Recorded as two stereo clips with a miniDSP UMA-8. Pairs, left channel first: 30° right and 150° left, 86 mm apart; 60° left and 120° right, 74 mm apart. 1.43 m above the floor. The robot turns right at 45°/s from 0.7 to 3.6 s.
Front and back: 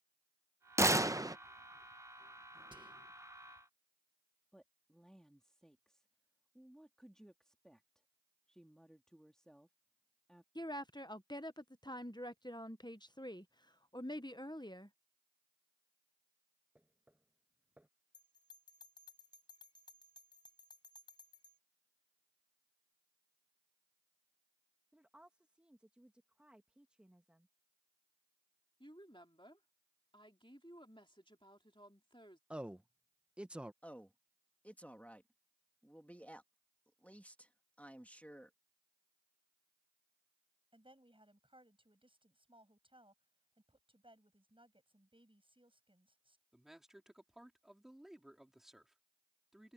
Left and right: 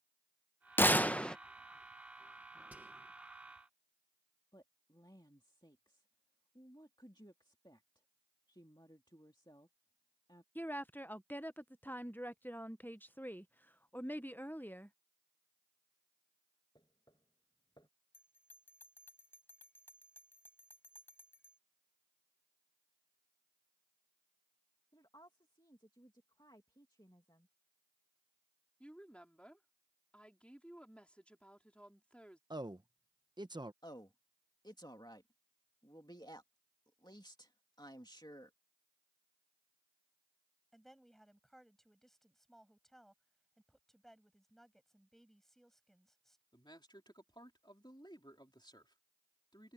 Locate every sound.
0.8 s a gunshot: 110° left; by 1.4 s 135° left
2.7 s whispering: 175° left; by 3.1 s 170° right
4.5 s a woman speaking: 55° left
10.6 s a woman speaking: straight ahead
16.8 s knocking: 75° left
18.1 s a bell: straight ahead
24.9 s a woman speaking: 75° left
28.8 s a woman speaking: 15° right
32.5 s a man speaking: 130° right
33.8 s a man speaking: 45° left
40.7 s a woman speaking: 145° left
46.5 s a man speaking: 65° left